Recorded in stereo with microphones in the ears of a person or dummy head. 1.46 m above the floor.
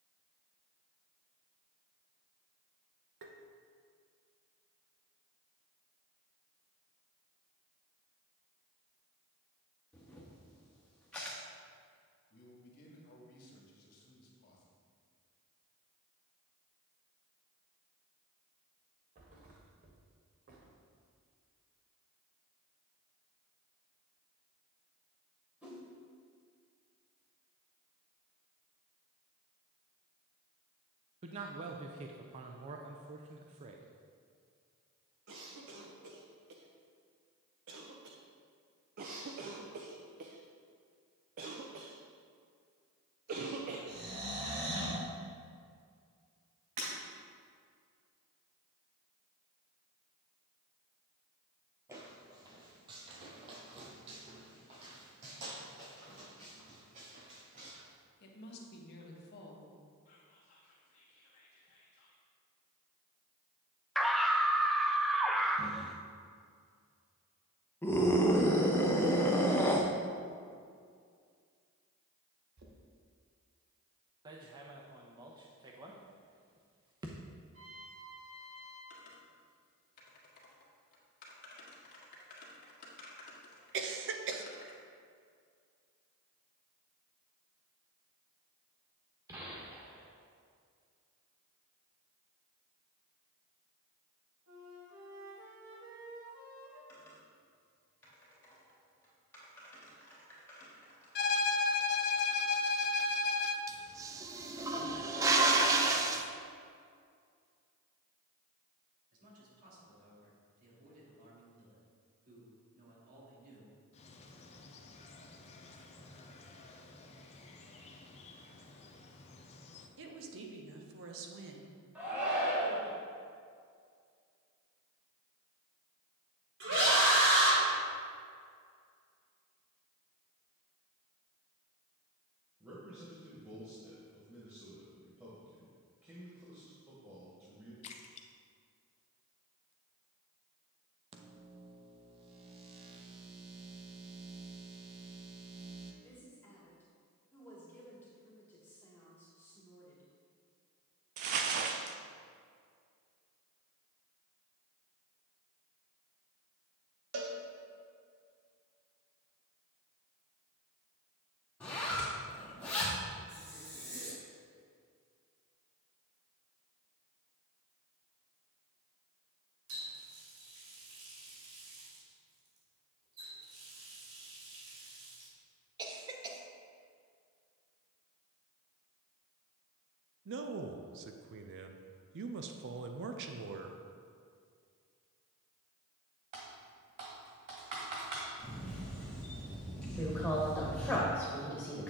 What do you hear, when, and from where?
3.2 s tapping: 55° right (ahead or behind), 0.9 m
9.9 s a camera shutter: 5° left (ahead or behind), 1.1 m
12.3 s a man speaking: 55° left (ahead or behind), 2 m
19.1 s a thud: 30° right (ahead or behind), 1.3 m
25.6 s a whoosh: 5° right (ahead or behind), 2.5 m
31.2 s a man speaking: 30° right (ahead or behind), 0.5 m
35.3 s a cough: 65° right (ahead or behind), 1.3 m
39.0 s a cough: 45° right (ahead or behind), 0.7 m
43.9 s snoring: 55° right (ahead or behind), 2.5 m
46.8 s breaking glass: 45° right (ahead or behind), 3.5 m
51.9 s footsteps: 15° right (ahead or behind), 1.8 m; by 57.8 s 40° right (ahead or behind), 6 m
58.2 s a woman speaking: 55° left (ahead or behind), 1.7 m
60.0 s whispering: 50° left (ahead or behind), 1.0 m
64.0 s a scream: centre (ahead or behind), 0.6 m
67.8 s a scream: 15° left (ahead or behind), 0.7 m
72.6 s knocking: 60° right (ahead or behind), 1.3 m
74.2 s hammering: 20° right (ahead or behind), 0.9 m
77.5 s a trumpet: 45° right (ahead or behind), 2.5 m
78.9 s typing on a keyboard: 50° left (ahead or behind), 1.8 m
83.7 s a cough: 60° right (ahead or behind), 0.8 m
89.3 s a gunshot: 20° right (ahead or behind), 1.5 m
94.5 s a flute: 80° right, 2 m
96.9 s typing on a keyboard: 10° left (ahead or behind), 3 m
101.2 s a violin: 55° left (ahead or behind), 0.8 m
103.7 s a toilet flushing: 20° right (ahead or behind), 0.7 m
109.1 s a man speaking: 50° right (ahead or behind), 3 m
113.9 s a bird: 35° left (ahead or behind), 1.0 m
120.0 s a woman speaking: 75° right (ahead or behind), 1.3 m
122.0 s a shout: 10° right (ahead or behind), 2.5 m
126.6 s a scream: 55° right (ahead or behind), 3.5 m
132.6 s a man speaking: 15° right (ahead or behind), 1.6 m
137.8 s a splash: 40° left (ahead or behind), 0.7 m
141.1 s a microwave: 30° right (ahead or behind), 0.9 m
146.0 s a woman speaking: 15° left (ahead or behind), 2.5 m
151.2 s crumpling: 40° right (ahead or behind), 0.6 m
157.1 s a cowbell: 70° right (ahead or behind), 1.2 m
161.6 s a zipper: 10° left (ahead or behind), 2.5 m
163.3 s a zipper: 50° right (ahead or behind), 2.5 m
169.7 s a running tap: 80° right, 2.5 m
175.8 s a cough: 25° right (ahead or behind), 1.1 m
180.2 s a man speaking: 65° right (ahead or behind), 0.5 m
186.3 s typing on a keyboard: 30° right (ahead or behind), 1.6 m
188.4 s a camera shutter: 5° left (ahead or behind), 1.7 m
190.0 s a woman speaking: 5° left (ahead or behind), 1.4 m